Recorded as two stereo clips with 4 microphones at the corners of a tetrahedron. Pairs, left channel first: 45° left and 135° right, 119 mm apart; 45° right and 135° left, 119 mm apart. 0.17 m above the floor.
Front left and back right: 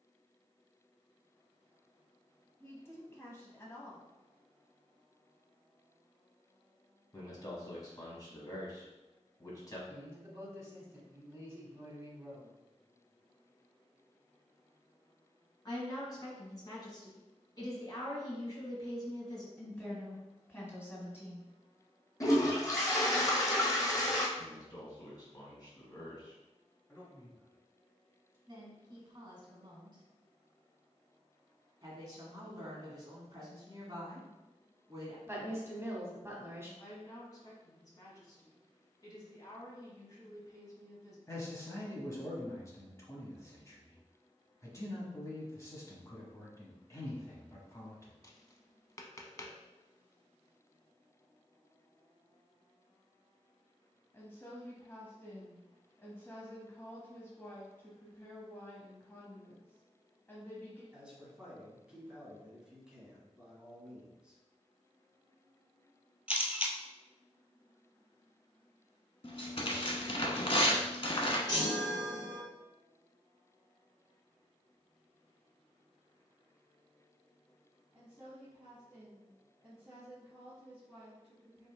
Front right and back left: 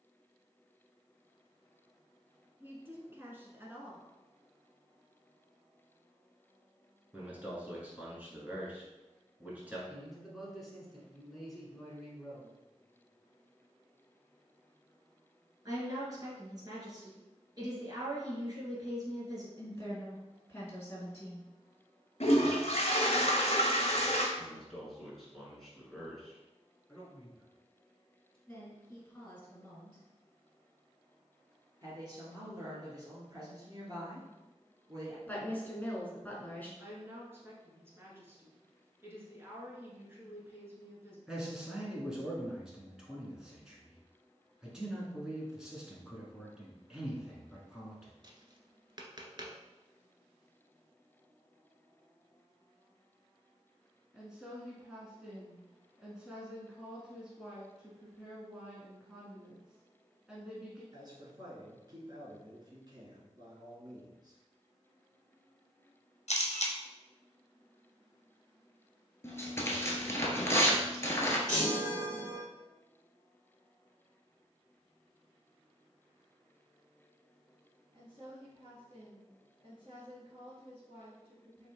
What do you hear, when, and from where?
2.6 s a woman speaking: 90° left, 1.2 m
7.1 s a man speaking: 70° left, 1.2 m
9.9 s a man speaking: 140° right, 1.1 m
15.7 s a woman speaking: 90° left, 1.9 m
19.6 s a woman speaking: 10° right, 1.8 m
22.2 s a toilet flushing: 15° right, 1.2 m
24.4 s a man speaking: 40° left, 1.6 m
26.9 s a man speaking: 15° left, 1.4 m
28.5 s a woman speaking: 115° right, 1.4 m
31.8 s a woman speaking: straight behind, 1.8 m
35.3 s a woman speaking: 100° right, 1.1 m
36.8 s a woman speaking: 80° left, 1.4 m
41.3 s a man speaking: 55° left, 1.1 m
48.2 s tapping: 100° left, 0.5 m
54.1 s a woman speaking: 65° left, 1.1 m
60.9 s a man speaking: 150° left, 1.6 m
66.3 s a camera shutter: 55° right, 0.7 m
69.2 s tearing paper: 15° left, 0.9 m
71.5 s a chime: 80° left, 2 m
77.9 s a woman speaking: 150° left, 1.9 m